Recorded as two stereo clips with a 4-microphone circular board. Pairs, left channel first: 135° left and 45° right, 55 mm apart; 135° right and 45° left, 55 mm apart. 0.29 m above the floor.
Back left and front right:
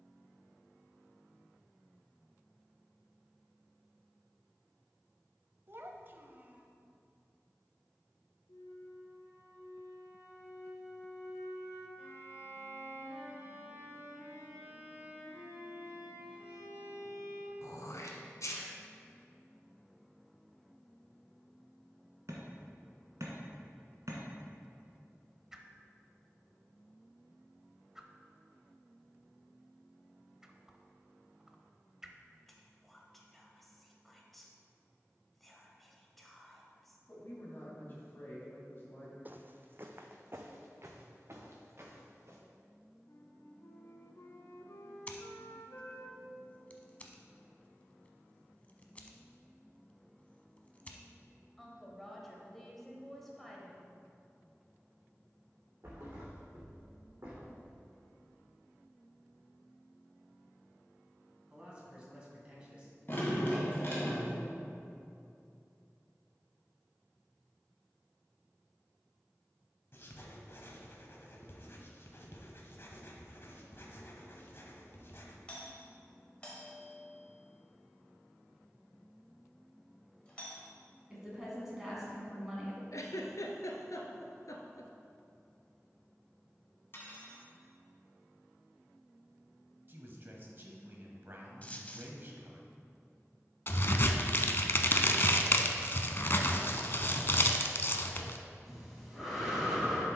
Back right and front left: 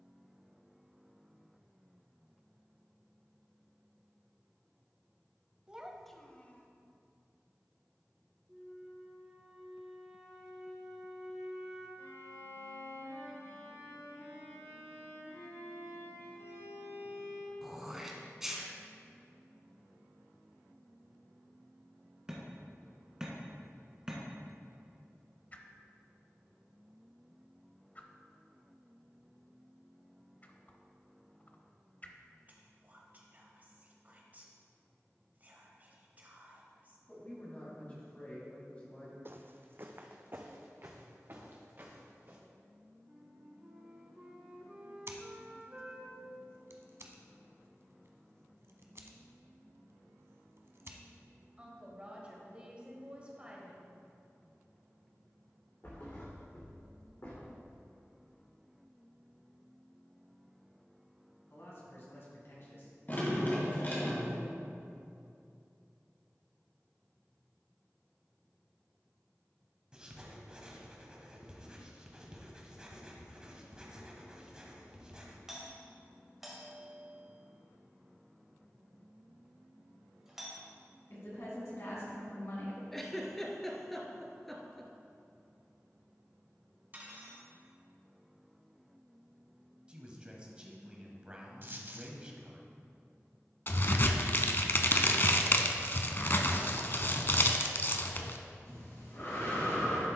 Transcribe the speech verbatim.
But we were not an inch afraid, like those liars. Uncle Roger believes in boys fighting. Philosophers less pretentious. If the peasants had asked him for money... He was dressed chiefly in brown and grayish color.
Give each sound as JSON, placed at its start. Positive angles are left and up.
{"t": 5.7, "sound": "a child speaking", "azimuth_deg": -20, "distance_m": 0.7}
{"t": 8.5, "sound": "a flute", "azimuth_deg": 135, "distance_m": 1.2}
{"t": 12.0, "sound": "a violin", "azimuth_deg": -110, "distance_m": 2.5}
{"t": 17.6, "sound": "throat clearing", "azimuth_deg": 125, "distance_m": 1.1}
{"t": 22.3, "sound": "hammering", "azimuth_deg": -30, "distance_m": 1.6}
{"t": 25.5, "sound": "a whoosh", "azimuth_deg": -115, "distance_m": 0.6}
{"t": 32.5, "sound": "whispering", "azimuth_deg": 50, "distance_m": 1.1}
{"t": 37.1, "sound": "a woman speaking", "azimuth_deg": 170, "distance_m": 2.0}
{"t": 39.2, "sound": "footsteps", "azimuth_deg": 5, "distance_m": 0.6}
{"t": 43.1, "sound": "a flute", "azimuth_deg": 110, "distance_m": 0.9}
{"t": 45.1, "sound": "scissors", "azimuth_deg": 75, "distance_m": 0.7}
{"t": 51.6, "sound": "a woman speaking", "azimuth_deg": 60, "distance_m": 1.2}
{"t": 55.8, "sound": "a thud", "azimuth_deg": -90, "distance_m": 2.5}
{"t": 61.5, "sound": "a man speaking", "azimuth_deg": -110, "distance_m": 2.5}
{"t": 63.1, "sound": "dripping", "azimuth_deg": 180, "distance_m": 2.0}
{"t": 69.9, "sound": "writing", "azimuth_deg": 115, "distance_m": 1.0}
{"t": 75.5, "sound": "a doorbell", "azimuth_deg": 120, "distance_m": 1.9}
{"t": 81.1, "sound": "a woman speaking", "azimuth_deg": -125, "distance_m": 3.0}
{"t": 82.9, "sound": "a giggle", "azimuth_deg": 140, "distance_m": 0.9}
{"t": 86.9, "sound": "cutlery clinking", "azimuth_deg": 95, "distance_m": 1.3}
{"t": 89.9, "sound": "a man speaking", "azimuth_deg": -20, "distance_m": 1.3}
{"t": 91.6, "sound": "a dropped coin", "azimuth_deg": 80, "distance_m": 0.6}
{"t": 93.7, "sound": "a crack", "azimuth_deg": 180, "distance_m": 0.6}
{"t": 98.7, "sound": "breathing", "azimuth_deg": -135, "distance_m": 2.0}